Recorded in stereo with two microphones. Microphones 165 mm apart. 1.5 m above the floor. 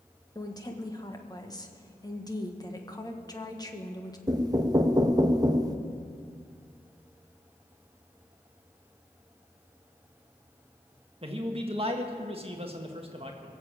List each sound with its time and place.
0.3 s a woman speaking: 25° left (ahead or behind), 1.5 m
4.3 s knocking: 25° right (ahead or behind), 0.9 m
11.2 s a man speaking: 35° right (ahead or behind), 1.5 m